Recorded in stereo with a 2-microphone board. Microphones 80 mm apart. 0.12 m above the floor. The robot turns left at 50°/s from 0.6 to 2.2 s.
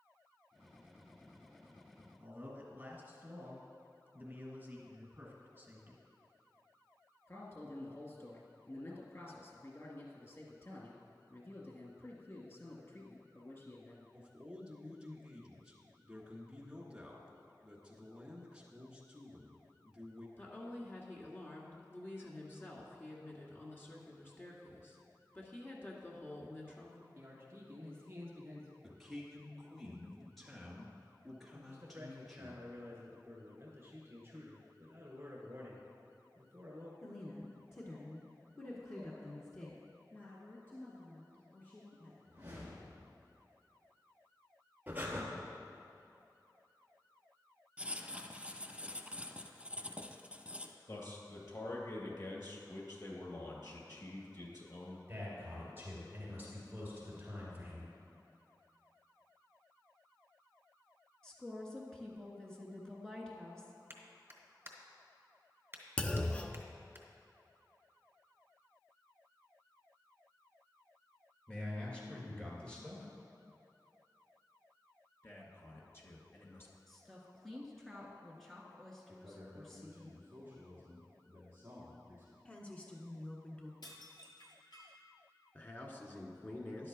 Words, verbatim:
Although it lasts long, the meal is eaten in perfect safety. Carl told him the whole story, and the mental process regarding it for the sake of telling it revealed to him pretty clearly some of the treatment of which he had been. Of all the mutating agents, there can be no doubt that to the land exposed to them, the way... Not only had he alarmed Louise and himself, he admitted, on the circular staircase, but he had dug the hole in the trunk. The Archdeacon, his hands behind... The king and queen of the town will come out to meet you. I realized that the word meant that she came true, without a word of warning. Before I looked... Helena, Tidurn, would have cleared up the mistake. Not a word to Mother, or she won't let. Thus, the target against which they were launched achieved its own... Dad caught it too, and it must be close to the time for him. Scores of people visited the lighthouse. May I ask where you got the stuff? Dad caught it too, and it must be... Stuffed cleaned trout or chopped oysters or seafood. Pansy stood in the open door. The house is in Queen Anne's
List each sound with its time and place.
2.2 s a man speaking: 25° right (ahead or behind), 1.4 m
7.3 s a man speaking: 40° left (ahead or behind), 2 m
14.1 s a man speaking: 15° right (ahead or behind), 1.5 m
20.4 s a woman speaking: 30° left (ahead or behind), 1.7 m
27.1 s a man speaking: 35° right (ahead or behind), 2.5 m
28.8 s a man speaking: centre (ahead or behind), 1.9 m
31.5 s a man speaking: 35° right (ahead or behind), 1.4 m
37.0 s a woman speaking: 35° left (ahead or behind), 1.4 m
40.1 s a woman speaking: 25° left (ahead or behind), 1.7 m
42.2 s a whoosh: 30° right (ahead or behind), 3 m
44.9 s breathing: 25° right (ahead or behind), 1.7 m
47.8 s writing: 15° right (ahead or behind), 0.7 m
50.9 s a man speaking: 50° left (ahead or behind), 2.5 m
55.1 s a man speaking: 25° right (ahead or behind), 3 m
61.2 s a woman speaking: 5° left (ahead or behind), 1.6 m
63.9 s a clap: 30° right (ahead or behind), 1.2 m
66.0 s a clunk: 15° left (ahead or behind), 0.5 m
71.5 s a man speaking: 15° left (ahead or behind), 2.5 m
75.2 s a man speaking: 35° left (ahead or behind), 1.5 m
76.9 s a woman speaking: centre (ahead or behind), 1.3 m
79.1 s a man speaking: 30° right (ahead or behind), 3.5 m
82.5 s a woman speaking: 15° left (ahead or behind), 1.1 m
83.8 s dishes clattering: 65° left (ahead or behind), 1.5 m
85.5 s a man speaking: 25° left (ahead or behind), 1.1 m